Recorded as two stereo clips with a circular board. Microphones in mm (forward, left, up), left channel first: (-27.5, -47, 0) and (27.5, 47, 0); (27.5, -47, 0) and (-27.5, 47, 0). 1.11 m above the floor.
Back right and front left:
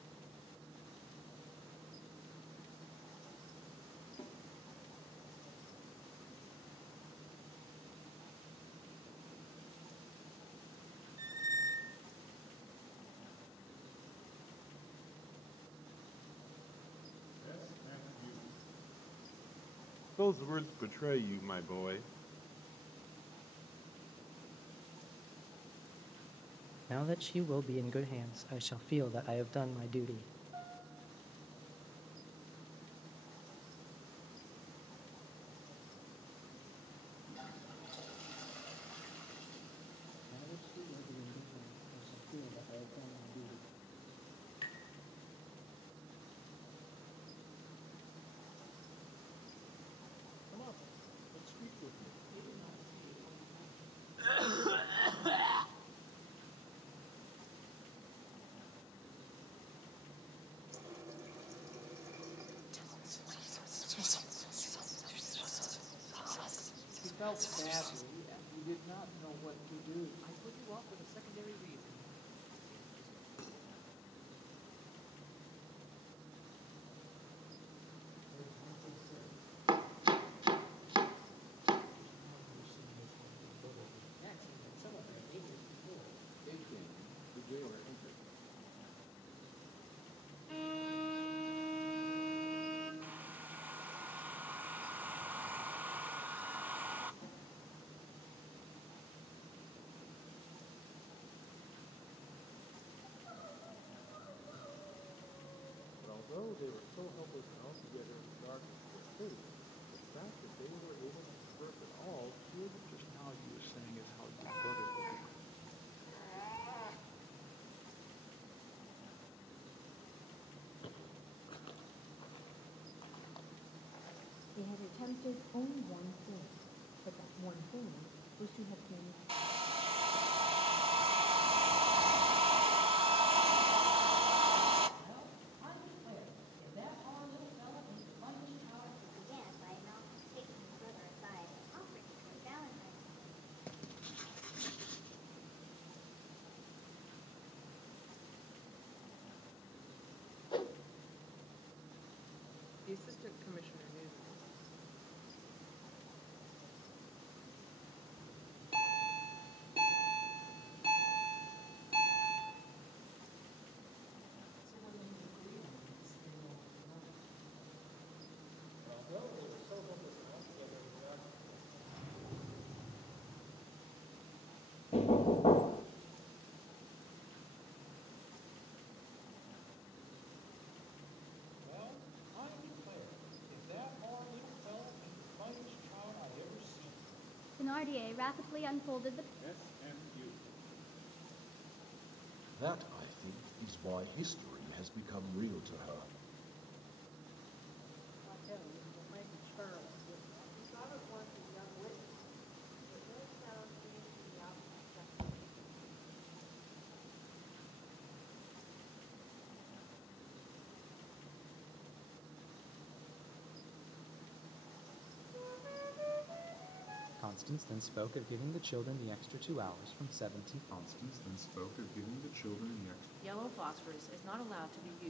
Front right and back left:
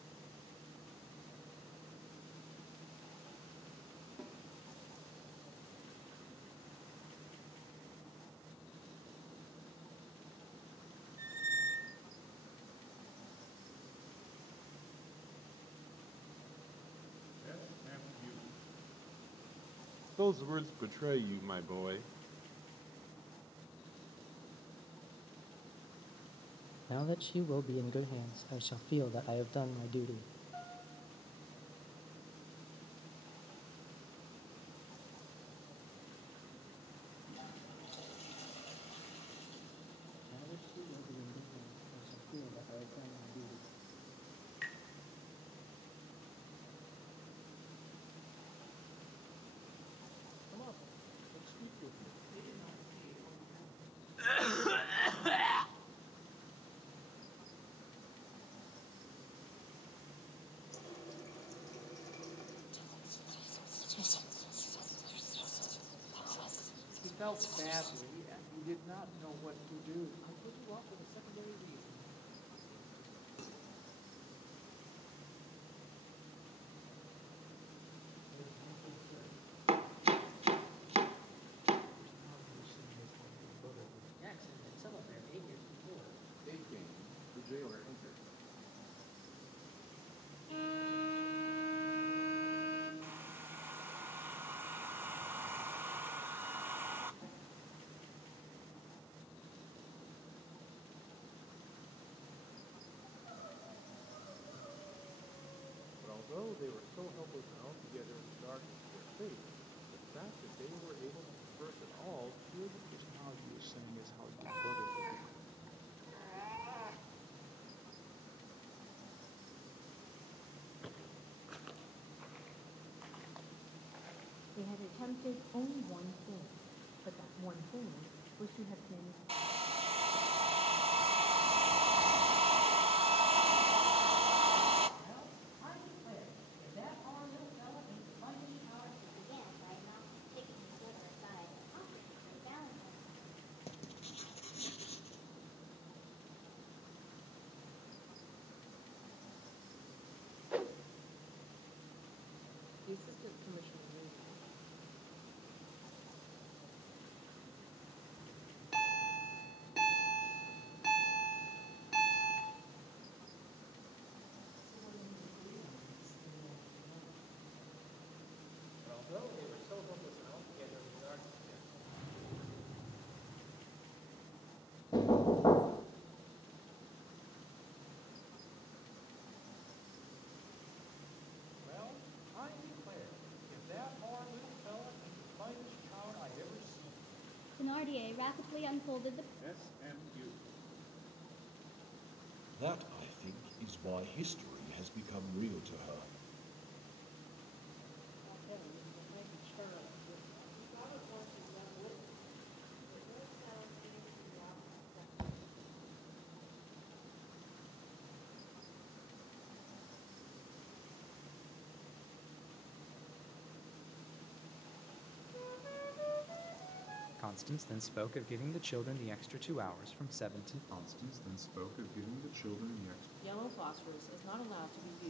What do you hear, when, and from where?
4.2 s a snare drum: 155° right, 2.0 m
11.2 s a squeak: 75° left, 0.6 m
17.4 s a man speaking: 130° right, 7.5 m
20.2 s a man speaking: 175° left, 0.5 m
26.9 s a man speaking: 25° right, 0.6 m
30.5 s a piano: 5° left, 4 m
37.3 s a toilet flushing: 40° right, 5.5 m
40.3 s a man speaking: 105° right, 1.8 m
44.6 s tapping: 145° right, 4.5 m
50.5 s a man speaking: 100° right, 1.8 m
52.3 s a woman speaking: 15° left, 8.5 m
54.2 s a cough: 25° left, 1.0 m
60.7 s a running tap: 5° right, 2.0 m
62.7 s whispering: 30° right, 0.6 m
67.0 s a woman speaking: 160° right, 1.8 m
70.2 s a man speaking: 30° right, 1.8 m
73.4 s dishes clattering: 60° right, 7.5 m
78.3 s a man speaking: 40° right, 4.5 m
79.7 s chopping: 100° left, 1.0 m
82.0 s a man speaking: 45° left, 3 m
84.2 s a man speaking: 140° right, 2.5 m
86.5 s a man speaking: 140° right, 1.5 m
90.5 s a violin: 35° right, 2.5 m
93.0 s a hair dryer: 100° left, 0.6 m
97.2 s a snare drum: 125° right, 6 m
103.0 s crying: 75° right, 3.5 m
106.0 s a man speaking: 155° right, 0.9 m
112.9 s a man speaking: 170° left, 1.1 m
114.4 s a cat meowing: 170° right, 2 m
120.8 s footsteps: 150° right, 6 m; by 124.3 s 155° right, 3.5 m
124.6 s a woman speaking: 135° right, 1.3 m
129.3 s a hair dryer: 90° left, 0.9 m
135.0 s a man speaking: 5° left, 9.5 m
139.0 s a woman speaking: 15° right, 4 m
143.7 s writing: 45° right, 1.4 m
150.5 s a whoosh: 165° right, 0.6 m
152.9 s a woman speaking: 155° left, 1.1 m
158.2 s a bell: 30° left, 6.5 m
164.6 s a woman speaking: 80° right, 6.5 m
168.8 s a man speaking: 30° left, 3.5 m
171.8 s a whoosh: 20° right, 8 m
174.9 s knocking: 110° right, 0.7 m
181.6 s a man speaking: 50° left, 3 m
187.6 s a woman speaking: 45° right, 0.7 m
189.4 s a man speaking: 135° right, 3 m
192.6 s a man speaking: 105° left, 1.1 m
198.2 s a man speaking: 55° right, 2.5 m
200.6 s a woman speaking: 55° right, 4 m
205.2 s a thud: 75° left, 1.8 m
215.3 s a flute: straight ahead, 1.9 m
217.2 s a man speaking: 25° left, 0.7 m
220.7 s a man speaking: straight behind, 1.9 m
223.2 s a woman speaking: 25° right, 1.6 m